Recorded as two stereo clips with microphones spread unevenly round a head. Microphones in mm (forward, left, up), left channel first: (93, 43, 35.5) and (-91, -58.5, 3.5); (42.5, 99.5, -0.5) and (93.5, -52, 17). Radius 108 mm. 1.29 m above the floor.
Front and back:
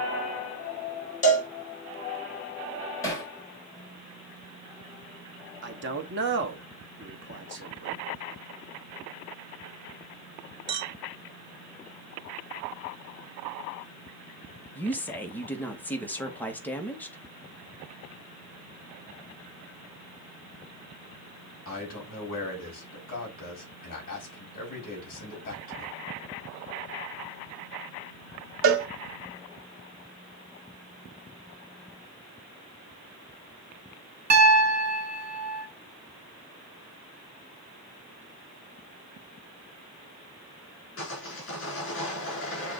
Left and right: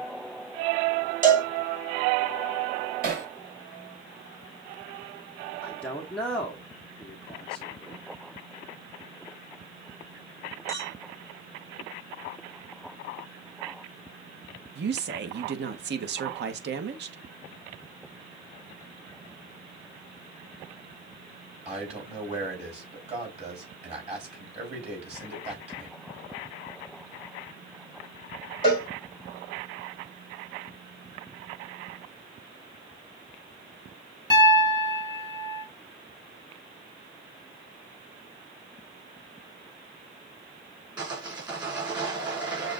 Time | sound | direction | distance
1.2 | a cowbell | 30° right | 1.4 m
3.0 | hammering | 45° right | 3 m
5.6 | a man speaking | 170° right | 1.0 m
10.7 | a clink | 175° right | 1.0 m
14.8 | a woman speaking | 55° right | 1.0 m
21.6 | a man speaking | 25° right | 4.5 m
28.6 | a cowbell | straight behind | 1.2 m
34.3 | a piano | 175° right | 1.0 m
41.0 | sawing | 5° right | 2.5 m